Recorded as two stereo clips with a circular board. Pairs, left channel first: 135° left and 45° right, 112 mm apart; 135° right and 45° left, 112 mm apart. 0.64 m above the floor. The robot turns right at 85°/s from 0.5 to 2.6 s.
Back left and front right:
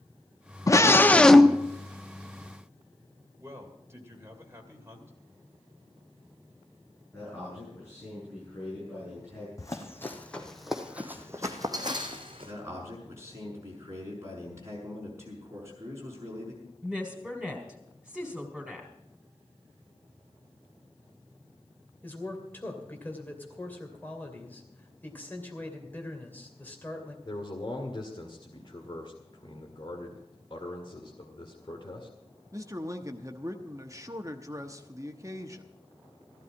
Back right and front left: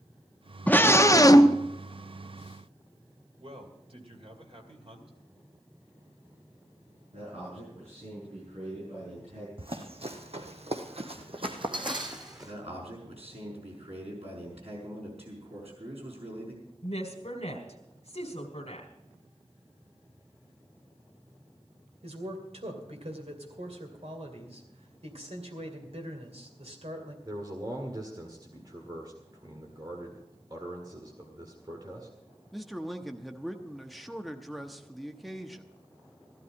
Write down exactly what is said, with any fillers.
Well, did you have a happy hunt? That object was seemed to be created by the intent. That object which seemed to be created by the entanglement of two corkscrews was really the... Miss Burnett, Cecil Burnett. His work took, because of its coarser qualities, the accentuated bitterness, the startling... There was a long distance to be traversed between the guarded utterances of this protest. Mister Lincoln had written a short address for the occasion.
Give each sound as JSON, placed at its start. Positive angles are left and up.
{"t": 0.7, "sound": "a scream", "azimuth_deg": 160, "distance_m": 0.7}
{"t": 3.4, "sound": "a man speaking", "azimuth_deg": 20, "distance_m": 2.5}
{"t": 7.1, "sound": "a man speaking", "azimuth_deg": 65, "distance_m": 9.0}
{"t": 9.6, "sound": "running footsteps", "azimuth_deg": 75, "distance_m": 2.0}
{"t": 12.5, "sound": "a man speaking", "azimuth_deg": 20, "distance_m": 6.0}
{"t": 16.8, "sound": "a woman speaking", "azimuth_deg": -135, "distance_m": 1.8}
{"t": 22.0, "sound": "a man speaking", "azimuth_deg": 60, "distance_m": 2.5}
{"t": 27.2, "sound": "a man speaking", "azimuth_deg": 95, "distance_m": 1.9}
{"t": 32.5, "sound": "a man speaking", "azimuth_deg": -45, "distance_m": 1.0}